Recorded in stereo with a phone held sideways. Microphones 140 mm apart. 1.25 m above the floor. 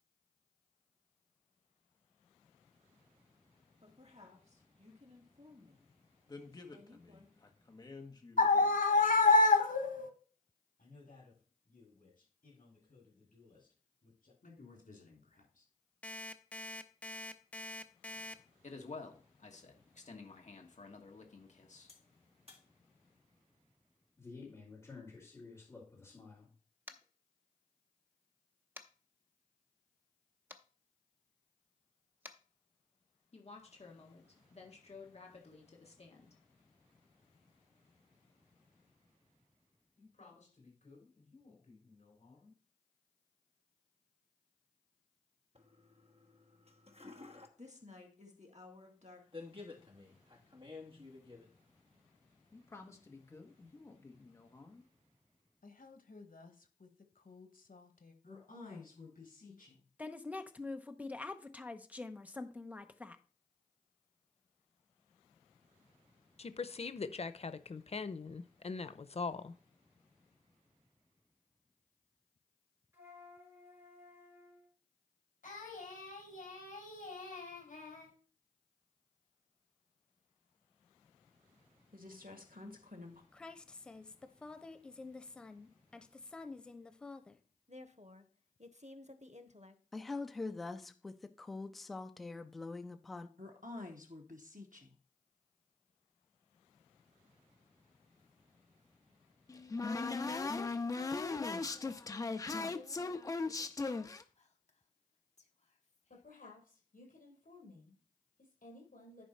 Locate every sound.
3.8 s a woman speaking: 50° right (ahead or behind), 2.5 m
6.3 s a man speaking: 30° left (ahead or behind), 1.3 m
8.4 s a scream: 75° left (ahead or behind), 1.2 m
10.8 s a man speaking: 90° left, 6.5 m
14.4 s a man speaking: 85° left, 3.5 m
16.0 s an alarm clock: 10° left (ahead or behind), 0.6 m
18.6 s a man speaking: 55° left (ahead or behind), 1.4 m
21.9 s a crack: 45° right (ahead or behind), 2.0 m
24.2 s a man speaking: 25° left (ahead or behind), 4 m
26.9 s tapping: 15° right (ahead or behind), 0.7 m
33.3 s a woman speaking: 50° left (ahead or behind), 1.6 m
40.0 s a man speaking: 60° left (ahead or behind), 4.5 m
45.5 s a toilet flushing: 45° right (ahead or behind), 1.0 m
47.6 s a woman speaking: 55° right (ahead or behind), 1.9 m
49.3 s a man speaking: 40° right (ahead or behind), 2.5 m
52.5 s a man speaking: 20° left (ahead or behind), 1.4 m
55.6 s a woman speaking: 75° left (ahead or behind), 1.2 m
58.2 s a woman speaking: 85° left, 6 m
60.0 s a woman speaking: 10° right (ahead or behind), 0.7 m
66.4 s a woman speaking: 45° left (ahead or behind), 0.5 m
72.9 s a flute: 20° right (ahead or behind), 4 m
75.4 s singing: 75° left (ahead or behind), 5 m
81.9 s a woman speaking: 85° right, 1.7 m
83.3 s a woman speaking: 5° left (ahead or behind), 0.6 m
87.7 s a woman speaking: 55° right (ahead or behind), 0.8 m
89.9 s a woman speaking: centre (ahead or behind), 0.7 m
93.4 s a woman speaking: 70° right (ahead or behind), 0.9 m
99.5 s a cupboard door: 25° left (ahead or behind), 0.6 m
104.3 s whispering: 55° left (ahead or behind), 1.1 m
106.1 s a woman speaking: 85° left, 4.5 m